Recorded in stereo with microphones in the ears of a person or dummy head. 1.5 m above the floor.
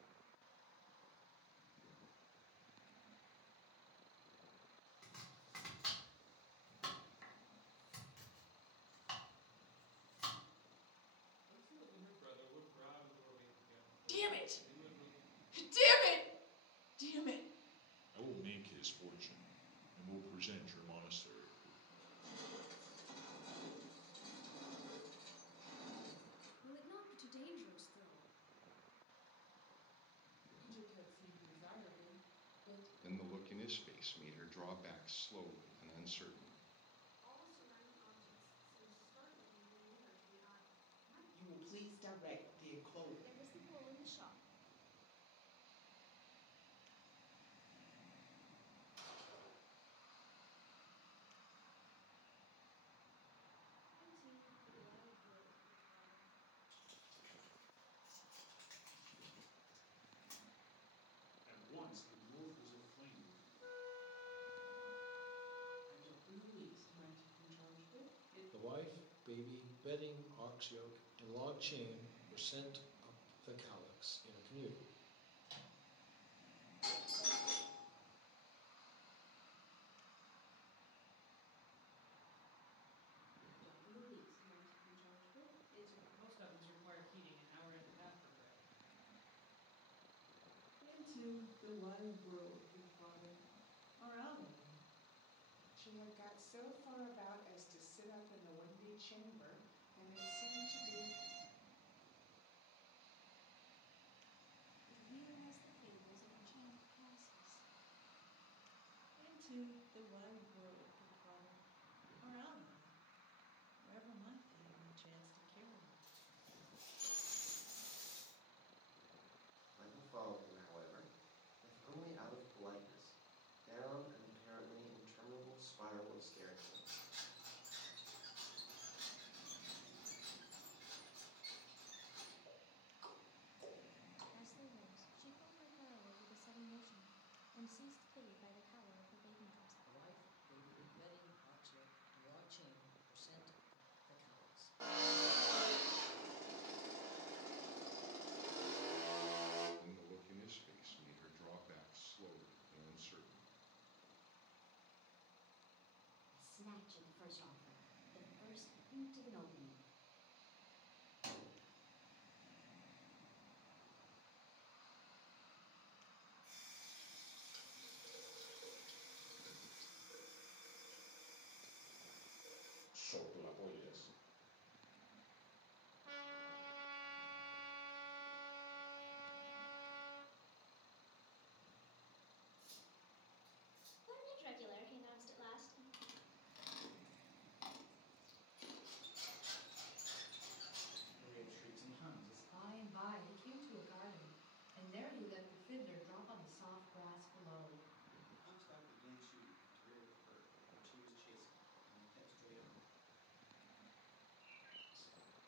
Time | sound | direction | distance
5.0 | chopping | centre (ahead or behind) | 1.1 m
11.5 | a man speaking | 75° right (ahead or behind) | 0.8 m
14.1 | a shout | 80° left | 0.6 m
18.1 | a man speaking | 40° right (ahead or behind) | 0.6 m
21.9 | crushing | 30° right (ahead or behind) | 1.8 m
26.6 | a woman speaking | 65° left (ahead or behind) | 0.5 m
30.6 | a woman speaking | 65° left (ahead or behind) | 0.8 m
33.0 | a man speaking | centre (ahead or behind) | 0.5 m
37.2 | a woman speaking | 30° right (ahead or behind) | 1.5 m
41.3 | a woman speaking | 40° left (ahead or behind) | 0.8 m
43.2 | a woman speaking | 20° right (ahead or behind) | 0.5 m
49.0 | a gunshot | 70° right (ahead or behind) | 1.4 m
53.9 | a woman speaking | 65° right (ahead or behind) | 1.4 m
56.7 | crushing | 20° left (ahead or behind) | 1.2 m
61.5 | a man speaking | 50° left (ahead or behind) | 0.7 m
63.6 | a flute | 25° left (ahead or behind) | 1.0 m
65.9 | a woman speaking | 15° right (ahead or behind) | 1.1 m
68.5 | a man speaking | 30° right (ahead or behind) | 0.6 m
75.5 | a microwave | 25° right (ahead or behind) | 1.0 m
76.8 | a doorbell | 45° left (ahead or behind) | 1.1 m
83.5 | a woman speaking | 60° left (ahead or behind) | 1.2 m
86.2 | a man speaking | 35° right (ahead or behind) | 0.8 m
90.8 | a woman speaking | 35° left (ahead or behind) | 1.1 m
95.8 | a woman speaking | 35° left (ahead or behind) | 0.7 m
100.2 | a violin | 40° right (ahead or behind) | 1.3 m
104.9 | a woman speaking | 80° left | 0.6 m
109.2 | a woman speaking | 35° right (ahead or behind) | 0.7 m
116.0 | a dropped coin | 25° right (ahead or behind) | 1.6 m
119.8 | a man speaking | 10° right (ahead or behind) | 0.9 m
126.3 | cutlery clinking | 60° right (ahead or behind) | 1.2 m
132.4 | ticking | 60° right (ahead or behind) | 1.8 m
134.3 | a woman speaking | 15° left (ahead or behind) | 0.5 m
139.8 | a man speaking | 50° left (ahead or behind) | 0.6 m
144.8 | a drill | 20° right (ahead or behind) | 1.0 m
149.8 | a man speaking | 50° right (ahead or behind) | 0.5 m
156.3 | a woman speaking | 5° right (ahead or behind) | 0.9 m
161.2 | a thud | 55° right (ahead or behind) | 1.7 m
166.4 | a running tap | 60° right (ahead or behind) | 1.3 m
172.9 | a man speaking | 40° left (ahead or behind) | 0.5 m
176.1 | a trumpet | 20° right (ahead or behind) | 1.4 m
182.6 | cutlery clinking | 60° right (ahead or behind) | 1.3 m
184.1 | a woman speaking | 25° left (ahead or behind) | 0.9 m
185.9 | chewing | 55° left (ahead or behind) | 0.5 m
188.6 | cutlery clinking | 30° right (ahead or behind) | 1.8 m
191.2 | a man speaking | 35° right (ahead or behind) | 1.7 m
192.5 | a woman speaking | 50° left (ahead or behind) | 1.5 m
198.4 | a man speaking | 55° left (ahead or behind) | 1.2 m
204.4 | a bird | 35° right (ahead or behind) | 1.0 m